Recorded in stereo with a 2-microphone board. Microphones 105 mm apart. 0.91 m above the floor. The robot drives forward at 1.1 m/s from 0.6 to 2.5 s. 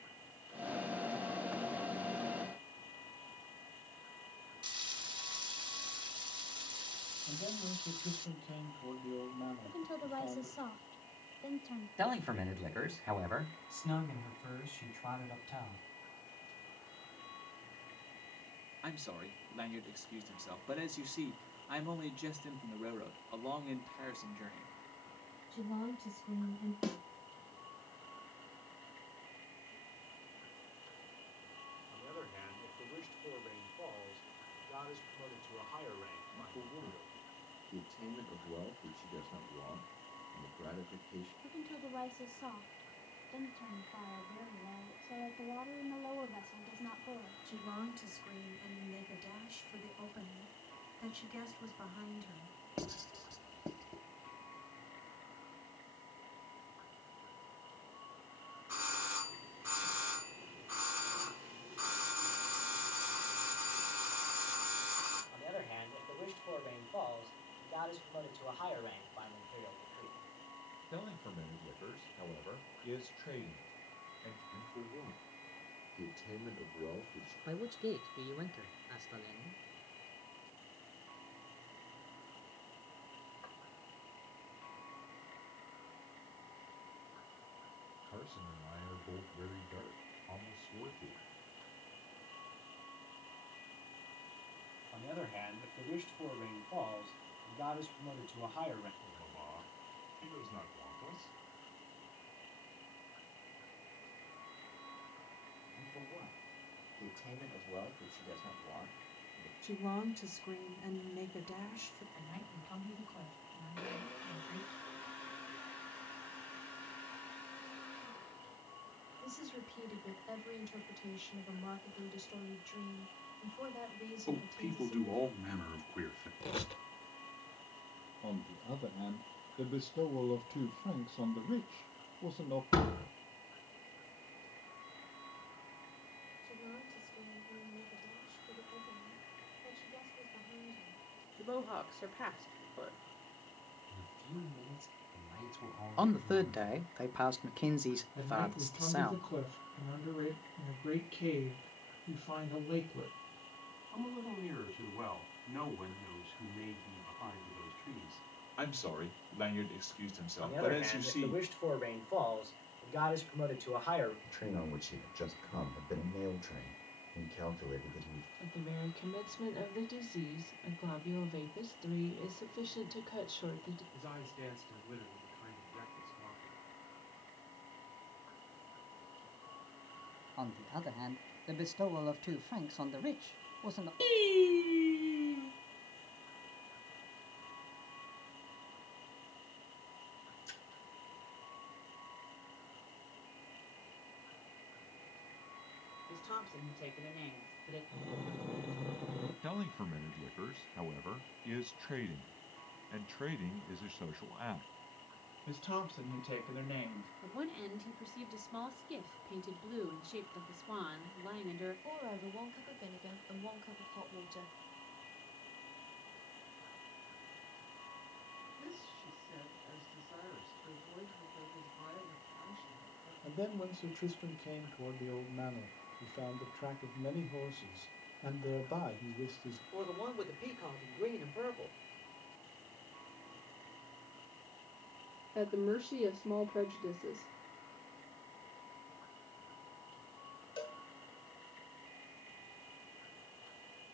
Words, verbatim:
And then there's the twisting cane toward the old manor. Look until the rice is soft, then turn. Telling fermented liquors, however. Snug in her furs, she trotted uptown. I'm sorry, Lanyard excused himself, but as you see, I'm only just in from the railroad, a long and tiresome journey. She longed to scream and... On the other hand, if the wished-for rain falls, God is promoted to a higher rank by the world. The attainment of wealth which she does not want, and the gratification... Look until the rice is soft, then turn the fire very low, so that the water in the lower vessel does not boil. She longed to scream and make a dash for the opening that she guessed was behind her. On the other hand, if the wished-for rain falls, God is promoted to a higher rank by an imperial decree. Selling fermented liquors, however, is trading. And, and for what? The attainment of wealth which... By which gate do you enter? Asked Lanyard. Carson and I are both very dark, almost swarthy. On the other hand, if the wished-for rain falls, God is promoted to a higher rank. Oh, Mama, he does not want us. And for what? The attainment of wealth which she does not want. She longed to scream and make a dash for... At night we come to the cliff, Lanyard and a great... This is repeated with every interpretation of a markedly distorted dream. And for that reason... Oh, people do all manner of queer things. On the other hand, the bestowal of two francs on the rich was an op... She longed to scream and make a dash for the opening that she guessed was behind her. The Mohawks surpassed her foot. In a few minutes, the lights were all... On the third day, they passed Mackenzie's farthest south. At night we come to the cliff, and under it, in a great cave, we find a lakelet. Come a little nearer to the well. No one knows who may be behind those trees. I'm sorry, Lanyard excused himself. On the other but hand, as you if see... the wished-for rain falls, God is promoted to a higher... The train on which he had just come had been a mail train, and calculated that he would... At the very commencement of the disease, a globule of Apis three is sufficient to cut short the... His eyes danced and glittered with a kind of reckless mockery. On the other hand, the bestowal of two francs on the rich was an... Miss Thompson had taken a name, but it... Selling fermented liquors, however, is trading, and trading is a social act. Miss Thompson had taken their names. At one end he perceived a small skiff, painted blue and shaped like a swan, lying under... Pour over one cup of vinegar and one cup of hot water. This, she said, as desirous to avoid her brother's violent passion. And then when Sir Tristram came toward the old manor, he found the track of many horses, and thereby he wist his... Or the one with the peacock in green and purple. At the mercy of small prejudices.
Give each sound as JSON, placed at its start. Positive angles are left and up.
{"t": 4.6, "sound": "frying", "side_deg": -45, "distance_m": 0.6}
{"t": 7.3, "sound": "a man speaking", "side_deg": 60, "distance_m": 2.5}
{"t": 9.6, "sound": "a woman speaking", "side_deg": 35, "distance_m": 1.0}
{"t": 12.0, "sound": "a man speaking", "side_deg": -20, "distance_m": 1.7}
{"t": 13.7, "sound": "a man speaking", "side_deg": 10, "distance_m": 5.5}
{"t": 18.8, "sound": "a man speaking", "side_deg": -15, "distance_m": 1.0}
{"t": 25.5, "sound": "a woman speaking", "side_deg": 70, "distance_m": 2.5}
{"t": 26.8, "sound": "a snare drum", "side_deg": -5, "distance_m": 1.6}
{"t": 31.9, "sound": "a man speaking", "side_deg": 0, "distance_m": 3.5}
{"t": 36.3, "sound": "a man speaking", "side_deg": 0, "distance_m": 1.3}
{"t": 41.4, "sound": "a woman speaking", "side_deg": 15, "distance_m": 1.7}
{"t": 47.5, "sound": "a woman speaking", "side_deg": -10, "distance_m": 4.0}
{"t": 52.8, "sound": "writing", "side_deg": -40, "distance_m": 0.7}
{"t": 58.7, "sound": "a doorbell", "side_deg": -20, "distance_m": 3.0}
{"t": 65.3, "sound": "a man speaking", "side_deg": 55, "distance_m": 4.0}
{"t": 70.9, "sound": "a man speaking", "side_deg": 50, "distance_m": 1.4}
{"t": 74.5, "sound": "a man speaking", "side_deg": -5, "distance_m": 1.9}
{"t": 77.5, "sound": "a man speaking", "side_deg": -35, "distance_m": 0.8}
{"t": 83.4, "sound": "footsteps", "side_deg": 30, "distance_m": 4.5}
{"t": 88.0, "sound": "a man speaking", "side_deg": -20, "distance_m": 1.5}
{"t": 94.9, "sound": "a man speaking", "side_deg": -15, "distance_m": 4.5}
{"t": 99.0, "sound": "a man speaking", "side_deg": -10, "distance_m": 2.5}
{"t": 105.8, "sound": "a man speaking", "side_deg": 20, "distance_m": 5.0}
{"t": 109.6, "sound": "a woman speaking", "side_deg": 25, "distance_m": 1.4}
{"t": 112.1, "sound": "a man speaking", "side_deg": -5, "distance_m": 5.0}
{"t": 113.8, "sound": "a blender", "side_deg": 15, "distance_m": 2.5}
{"t": 119.2, "sound": "a woman speaking", "side_deg": 0, "distance_m": 4.0}
{"t": 124.3, "sound": "a man speaking", "side_deg": -5, "distance_m": 1.4}
{"t": 126.4, "sound": "a squeak", "side_deg": 65, "distance_m": 1.0}
{"t": 128.2, "sound": "a man speaking", "side_deg": 55, "distance_m": 1.7}
{"t": 132.7, "sound": "a door slam", "side_deg": 40, "distance_m": 6.0}
{"t": 136.4, "sound": "a woman speaking", "side_deg": 40, "distance_m": 3.5}
{"t": 141.4, "sound": "a woman speaking", "side_deg": 10, "distance_m": 1.6}
{"t": 143.9, "sound": "a man speaking", "side_deg": -20, "distance_m": 1.8}
{"t": 146.0, "sound": "a man speaking", "side_deg": -15, "distance_m": 0.7}
{"t": 148.2, "sound": "a man speaking", "side_deg": 70, "distance_m": 2.5}
{"t": 153.9, "sound": "a woman speaking", "side_deg": -5, "distance_m": 5.0}
{"t": 158.6, "sound": "a man speaking", "side_deg": 25, "distance_m": 1.8}
{"t": 160.4, "sound": "a man speaking", "side_deg": 25, "distance_m": 3.0}
{"t": 164.2, "sound": "a man speaking", "side_deg": 35, "distance_m": 3.0}
{"t": 168.4, "sound": "a woman speaking", "side_deg": 50, "distance_m": 1.5}
{"t": 173.9, "sound": "a man speaking", "side_deg": 25, "distance_m": 2.5}
{"t": 180.4, "sound": "a man speaking", "side_deg": -40, "distance_m": 0.6}
{"t": 184.0, "sound": "singing", "side_deg": 70, "distance_m": 2.0}
{"t": 190.5, "sound": "a splash", "side_deg": 30, "distance_m": 2.5}
{"t": 196.1, "sound": "a woman speaking", "side_deg": 45, "distance_m": 2.0}
{"t": 197.9, "sound": "breathing", "side_deg": -15, "distance_m": 0.6}
{"t": 199.4, "sound": "a man speaking", "side_deg": -10, "distance_m": 0.5}
{"t": 205.5, "sound": "a woman speaking", "side_deg": 65, "distance_m": 3.5}
{"t": 207.2, "sound": "a woman speaking", "side_deg": -10, "distance_m": 1.4}
{"t": 211.8, "sound": "a woman speaking", "side_deg": -45, "distance_m": 1.1}
{"t": 218.6, "sound": "a woman speaking", "side_deg": -10, "distance_m": 4.5}
{"t": 223.2, "sound": "a man speaking", "side_deg": 35, "distance_m": 1.8}
{"t": 229.7, "sound": "a man speaking", "side_deg": 5, "distance_m": 3.0}
{"t": 235.3, "sound": "a woman speaking", "side_deg": -15, "distance_m": 1.4}
{"t": 240.6, "sound": "a cowbell", "side_deg": 50, "distance_m": 1.0}